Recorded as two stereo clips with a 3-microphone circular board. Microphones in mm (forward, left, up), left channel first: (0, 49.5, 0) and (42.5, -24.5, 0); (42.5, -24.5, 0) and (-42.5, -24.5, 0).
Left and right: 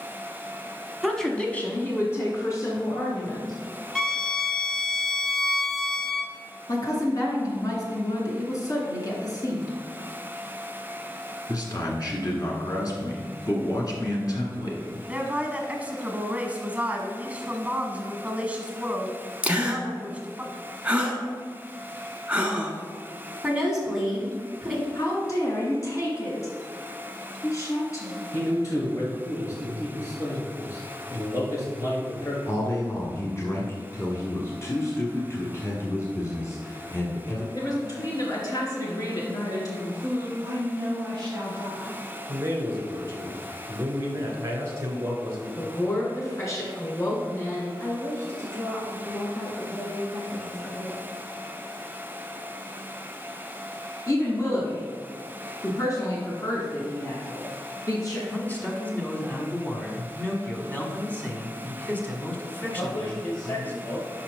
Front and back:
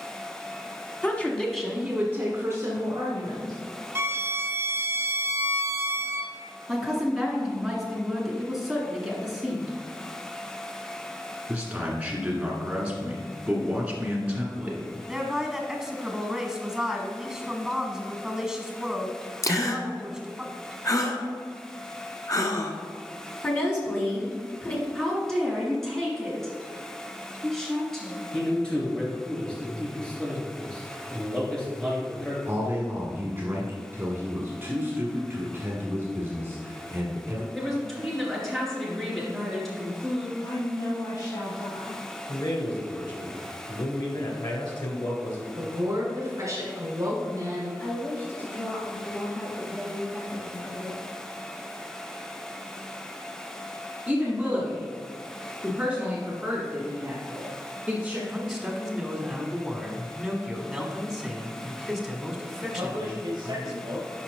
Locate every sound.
1.0 s a woman speaking: 35° left, 1.1 m; by 3.5 s 150° left, 1.8 m
4.0 s a violin: 155° right, 0.7 m
6.7 s a woman speaking: 95° left, 2 m
11.5 s a man speaking: 110° left, 1.9 m
15.1 s a woman speaking: 105° right, 1.1 m
19.4 s a gasp: 5° left, 1.0 m
23.4 s a woman speaking: 10° left, 1.6 m
24.9 s a woman speaking: 85° left, 2 m
28.3 s a man speaking: 80° left, 3.5 m
32.5 s a man speaking: 135° left, 1.2 m
37.5 s a woman speaking: 90° left, 2.5 m
40.4 s a woman speaking: 15° right, 3.5 m
42.3 s a man speaking: 10° right, 2 m
45.6 s a woman speaking: 150° left, 1.8 m
47.8 s a woman speaking: 65° left, 3 m
54.1 s a woman speaking: 115° left, 1.6 m
58.3 s a man speaking: 95° left, 1.4 m
62.8 s a man speaking: 145° left, 3 m